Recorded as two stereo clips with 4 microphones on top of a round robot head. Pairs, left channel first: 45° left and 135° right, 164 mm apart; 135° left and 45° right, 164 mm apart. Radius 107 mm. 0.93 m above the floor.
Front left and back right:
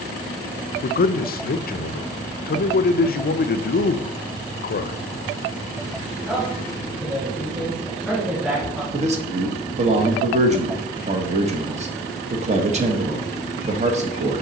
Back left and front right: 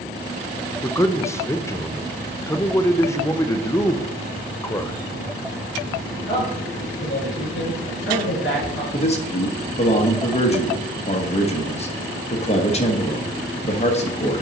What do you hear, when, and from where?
0.8 s a man speaking: 65° left, 0.5 m
6.3 s a man speaking: 145° left, 3.5 m
8.9 s a man speaking: straight behind, 1.3 m